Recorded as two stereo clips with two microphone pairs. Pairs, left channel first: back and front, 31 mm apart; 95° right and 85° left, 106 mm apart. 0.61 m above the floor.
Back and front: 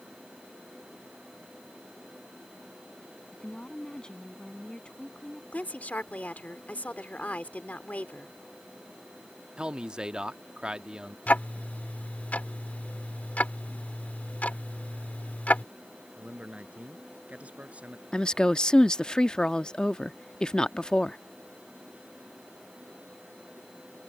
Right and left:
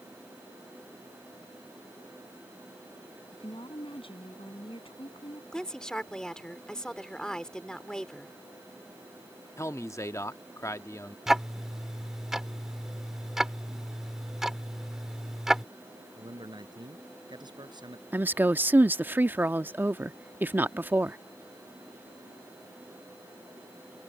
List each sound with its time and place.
3.3 s a woman speaking: 120° right
5.5 s a woman speaking: 175° right
9.6 s a man speaking: 50° right
11.3 s ticking: 170° left
16.2 s a man speaking: 45° left
18.1 s a woman speaking: 145° left